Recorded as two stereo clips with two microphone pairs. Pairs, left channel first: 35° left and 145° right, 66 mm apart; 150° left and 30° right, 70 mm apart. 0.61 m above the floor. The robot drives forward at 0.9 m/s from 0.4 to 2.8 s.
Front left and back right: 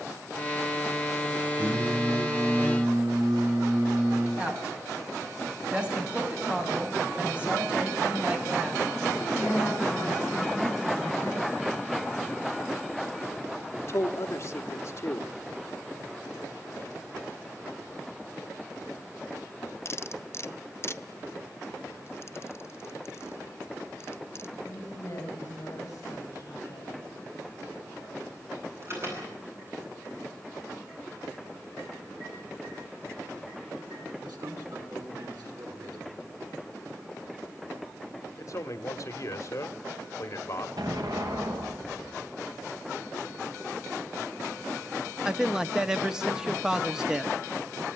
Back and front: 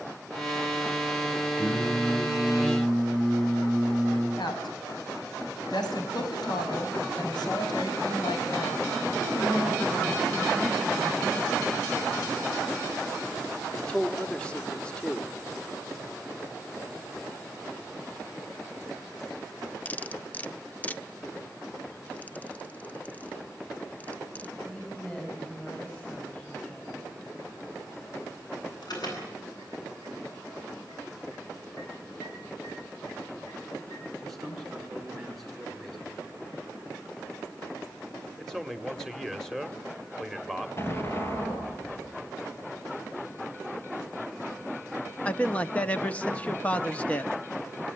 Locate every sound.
1.6 s singing: 125° right, 6 m; by 4.3 s 135° right, 7 m
4.4 s a woman speaking: 150° left, 5 m
9.2 s a woman speaking: 130° left, 7 m
13.8 s a man speaking: 80° left, 1.4 m
19.9 s cutlery clinking: 85° left, 0.7 m
24.7 s a woman speaking: 80° left, 4.5 m
28.8 s an alarm: 170° left, 9.5 m
34.2 s a man speaking: 120° right, 7 m
38.4 s a man speaking: 65° left, 1.8 m
40.8 s an explosion: 155° right, 3.5 m
45.2 s a man speaking: 160° left, 0.9 m